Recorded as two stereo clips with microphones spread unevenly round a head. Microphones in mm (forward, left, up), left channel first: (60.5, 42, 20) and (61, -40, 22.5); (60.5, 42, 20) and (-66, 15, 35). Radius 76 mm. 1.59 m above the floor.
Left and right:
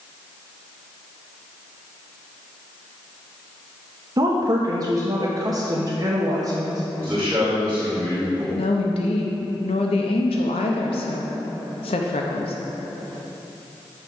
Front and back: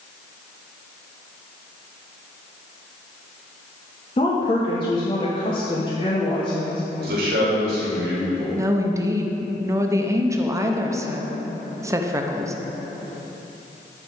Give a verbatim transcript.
Tom Perkins was not accustomed to analyzing his The music. shadows seem immutable. No, indeed, nor the angel either, sir, said Freckles.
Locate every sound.
4.2 s a woman speaking: 45° right, 1.0 m
7.0 s a man speaking: 160° right, 2.5 m
8.6 s a woman speaking: 125° left, 0.8 m